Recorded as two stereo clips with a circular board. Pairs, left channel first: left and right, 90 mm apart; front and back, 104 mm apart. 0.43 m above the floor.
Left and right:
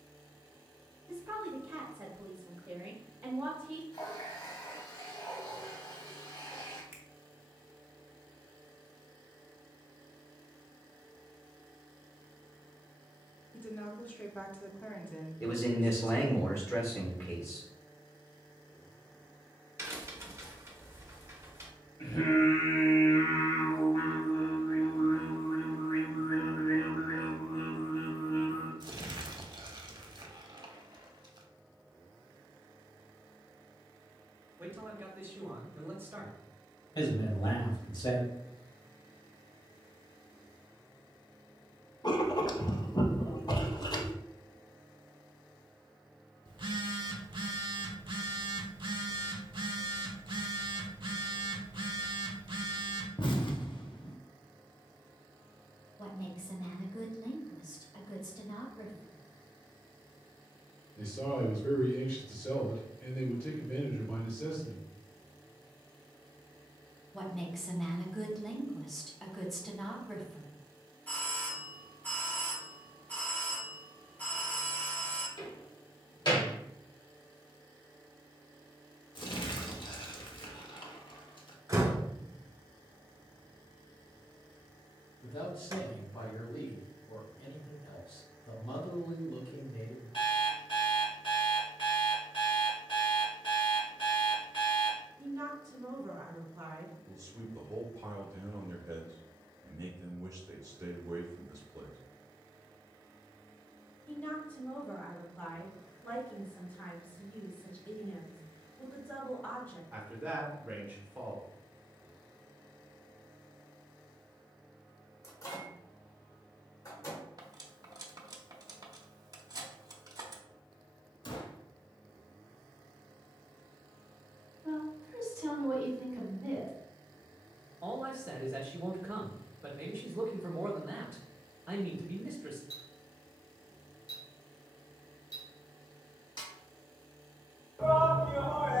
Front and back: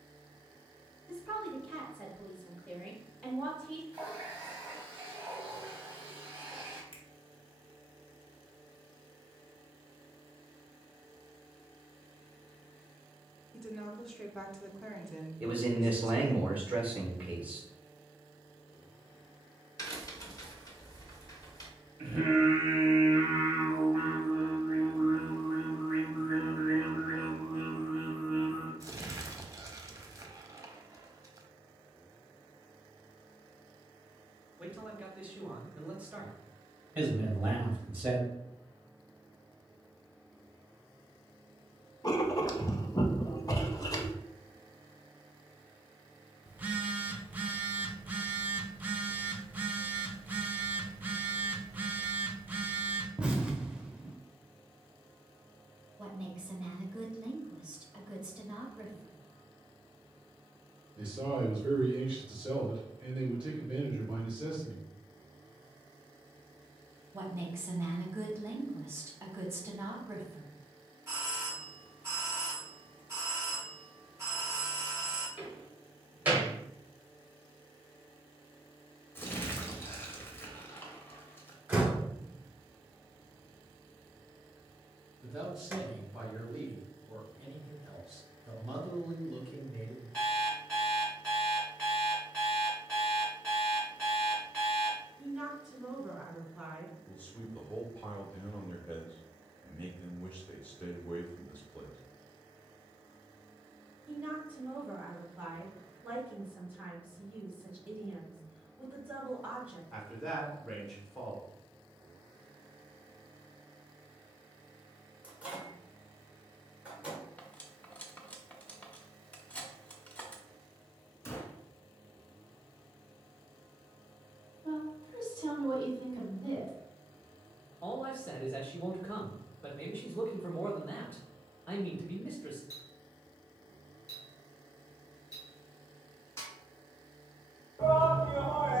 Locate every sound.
1.1 s a woman speaking: 85° right, 1.4 m
3.9 s a running tap: 110° left, 1.8 m
6.9 s a finger snap: 25° right, 1.0 m
13.5 s a woman speaking: 80° left, 0.7 m
15.4 s a man speaking: 115° left, 0.9 m
19.8 s a crack: 40° right, 0.9 m
22.0 s singing: 110° left, 1.9 m
28.8 s crumpling: 125° right, 0.6 m
34.6 s a man speaking: 120° right, 0.9 m
37.0 s a man speaking: 110° left, 1.9 m
42.0 s writing: 50° left, 0.6 m
46.5 s a phone buzzing: 110° right, 0.6 m
53.2 s an explosion: 100° left, 0.5 m
56.0 s a woman speaking: 100° left, 1.9 m
61.0 s a man speaking: 110° left, 1.4 m
67.1 s a woman speaking: 175° left, 1.0 m
71.1 s a doorbell: 140° left, 1.5 m
75.4 s a door slam: 105° left, 1.4 m
79.2 s crumpling: 65° left, 0.7 m
81.7 s a door slam: 115° right, 1.2 m
85.2 s a man speaking: 90° left, 1.9 m
90.1 s an alarm clock: 80° left, 1.7 m
95.2 s a woman speaking: 100° right, 1.6 m
97.1 s a man speaking: 70° right, 1.0 m
104.1 s a woman speaking: 130° left, 1.4 m
109.9 s a man speaking: 85° right, 1.2 m
115.2 s a microwave: 110° left, 1.3 m
117.4 s cutlery clinking: 75° right, 0.7 m
121.2 s a gunshot: 60° left, 0.7 m
124.6 s a woman speaking: 20° right, 1.6 m
127.8 s a man speaking: 55° right, 1.1 m
132.7 s a clink: 120° left, 2 m
136.4 s a snare drum: 60° left, 1.1 m
137.8 s a shout: straight ahead, 1.3 m